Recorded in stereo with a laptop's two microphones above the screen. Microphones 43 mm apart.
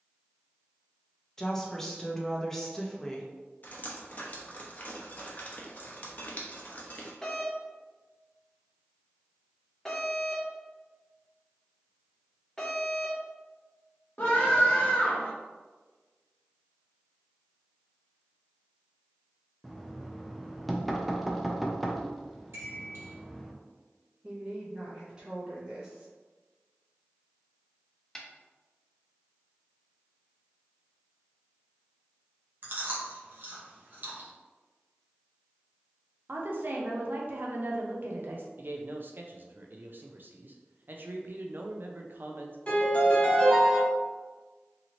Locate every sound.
1.4 s a woman speaking: 10° left (ahead or behind), 0.8 m
3.6 s dripping: 45° left (ahead or behind), 0.8 m
7.2 s a doorbell: 15° left (ahead or behind), 0.7 m
14.2 s a scream: 35° left (ahead or behind), 0.9 m
19.6 s knocking: centre (ahead or behind), 0.5 m
22.5 s a chime: 80° right, 1.3 m
24.2 s a woman speaking: 20° right (ahead or behind), 0.7 m
28.1 s a snare drum: 15° left (ahead or behind), 0.5 m
32.6 s chewing: 50° right (ahead or behind), 0.8 m
36.3 s a woman speaking: 50° right (ahead or behind), 0.6 m
38.6 s a man speaking: 50° right (ahead or behind), 0.5 m
42.7 s a piano: 30° left (ahead or behind), 1.3 m